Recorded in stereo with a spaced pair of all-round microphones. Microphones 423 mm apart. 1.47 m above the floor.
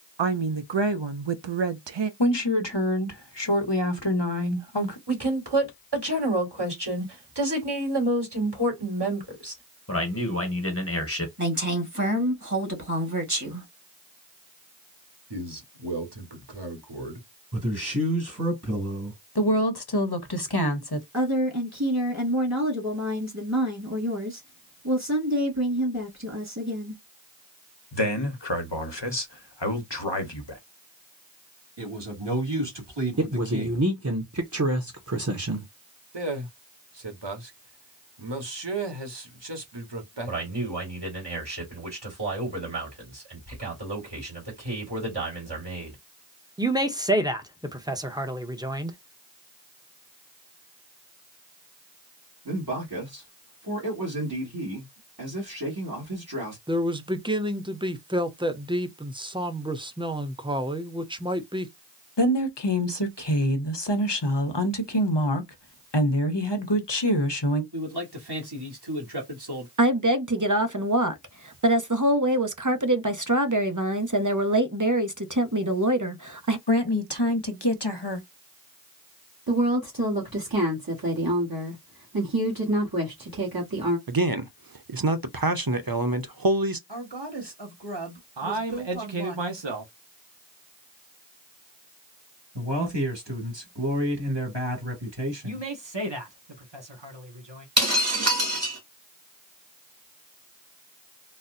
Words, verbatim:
I mean the grey one with the red tape. When she returned, shortly after nine, we can put a general question designating the most important members. But I knew I needed an airship. Maintain firm hold upon virtue. His well-tempered cloud cord. With her shoes for a pillow. The world still looked askance at other and keener and more knowledgeable minds than mine or yours will someday bring him back to us again. Then, cried Boniface, I will drive you back. It was of no use to plead with the king. It was a unique and picturesque procession. There, said Basque. Monsieur has just been brought back. But I knew I needed an airship in which to fly over the mountains and pick out the location of the cave where the diamonds are made. You may say that, the professor heartily rejoined. Then Bacchus, for it was indeed he, as if shaking off his drowse, there was beginning to be felt that deep and sombrous melancholy which might be. Then there came Sir Kay the seneschal unto King Mark, and there he had good cheer, showing we would like to fancy these two intrepid souls. I begged to get off and walk, but as the whole way was carpeted by strawberry vines, and there were late berries to tempt me to loiter, I grant me time to get to her. The world still looked askance at Lady Onver, and Hugh did not wish to take up the arm. Again, it's not the passionate element wholly. Our goddess of grub. I'm educated myself. The wealthier students gloried in their bad reputation. You may say that, the professor heartily rejoined.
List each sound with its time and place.
0.2 s a woman speaking: 85° right, 0.5 m
2.2 s a woman speaking: 80° left, 1.1 m
5.1 s a woman speaking: 70° right (ahead or behind), 2 m
9.9 s a man speaking: 35° left (ahead or behind), 1.3 m
11.4 s a woman speaking: 45° right (ahead or behind), 2.0 m
15.3 s a man speaking: 70° right (ahead or behind), 1.5 m
17.5 s a man speaking: 45° right (ahead or behind), 2.5 m
19.4 s a woman speaking: 60° left (ahead or behind), 0.9 m
21.1 s a woman speaking: 40° right (ahead or behind), 2 m
27.9 s a man speaking: 80° left, 1.1 m
31.8 s a man speaking: 75° right (ahead or behind), 2 m
33.2 s a man speaking: 45° right (ahead or behind), 0.6 m
36.1 s a man speaking: 75° right (ahead or behind), 1.2 m
40.3 s a man speaking: 70° right (ahead or behind), 2 m
46.6 s a man speaking: 10° right (ahead or behind), 0.7 m
52.5 s a man speaking: 60° right (ahead or behind), 1.8 m
56.7 s a man speaking: 10° right (ahead or behind), 0.6 m
62.2 s a woman speaking: 75° left (ahead or behind), 0.9 m
67.7 s a man speaking: 65° right (ahead or behind), 1.4 m
69.8 s a woman speaking: 45° right (ahead or behind), 0.7 m
76.7 s a woman speaking: 70° left (ahead or behind), 0.8 m
79.5 s a woman speaking: 55° right (ahead or behind), 1.3 m
84.1 s a man speaking: 55° right (ahead or behind), 0.6 m
86.9 s a woman speaking: 75° right (ahead or behind), 2 m
88.4 s a man speaking: 85° right, 0.9 m
92.5 s a man speaking: 80° right, 2.5 m
95.4 s a man speaking: 80° right, 1.5 m
97.8 s breaking glass: 35° right (ahead or behind), 1.6 m